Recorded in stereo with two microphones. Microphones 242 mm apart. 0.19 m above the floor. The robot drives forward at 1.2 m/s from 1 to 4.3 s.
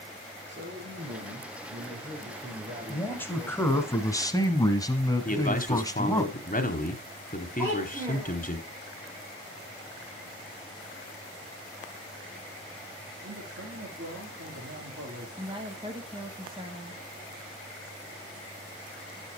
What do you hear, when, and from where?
0.5 s a man speaking: 50° right (ahead or behind), 5.5 m; by 3.9 s 30° right (ahead or behind), 8 m
2.9 s a man speaking: 5° left (ahead or behind), 2.5 m; by 6.2 s 15° left (ahead or behind), 1.3 m
5.2 s a man speaking: 35° left (ahead or behind), 1.7 m
7.6 s a child speaking: 10° right (ahead or behind), 8.5 m
13.2 s a man speaking: 65° right (ahead or behind), 4 m
15.4 s a woman speaking: 25° right (ahead or behind), 1.4 m